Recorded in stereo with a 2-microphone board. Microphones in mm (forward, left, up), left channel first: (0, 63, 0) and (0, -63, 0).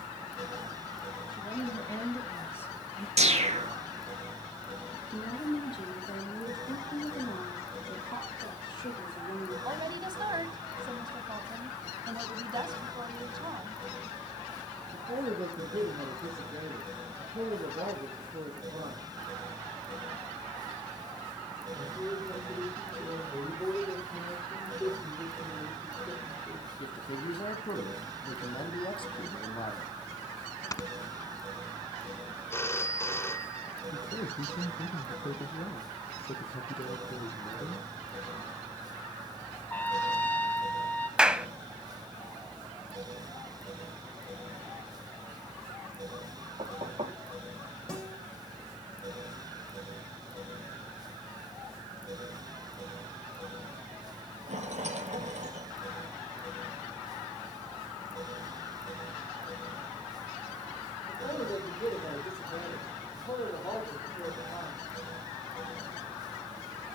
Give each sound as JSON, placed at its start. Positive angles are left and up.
{"t": 1.3, "sound": "a woman speaking", "side_deg": 35, "distance_m": 4.5}
{"t": 3.2, "sound": "a whoosh", "side_deg": -60, "distance_m": 2.5}
{"t": 5.0, "sound": "a woman speaking", "side_deg": 35, "distance_m": 6.0}
{"t": 9.7, "sound": "a woman speaking", "side_deg": -35, "distance_m": 1.7}
{"t": 14.9, "sound": "a man speaking", "side_deg": -40, "distance_m": 3.5}
{"t": 21.8, "sound": "a man speaking", "side_deg": 10, "distance_m": 9.5}
{"t": 26.8, "sound": "a man speaking", "side_deg": 45, "distance_m": 2.0}
{"t": 30.7, "sound": "snoring", "side_deg": 30, "distance_m": 0.6}
{"t": 32.5, "sound": "a phone ringing", "side_deg": 20, "distance_m": 1.3}
{"t": 33.9, "sound": "a man speaking", "side_deg": 50, "distance_m": 2.5}
{"t": 39.7, "sound": "a trumpet", "side_deg": 15, "distance_m": 1.2}
{"t": 41.2, "sound": "a clap", "side_deg": -5, "distance_m": 1.1}
{"t": 46.6, "sound": "knocking", "side_deg": -55, "distance_m": 6.0}
{"t": 47.9, "sound": "a guitar", "side_deg": 5, "distance_m": 10.0}
{"t": 54.5, "sound": "a rattle", "side_deg": -65, "distance_m": 3.0}
{"t": 61.1, "sound": "a man speaking", "side_deg": 30, "distance_m": 7.0}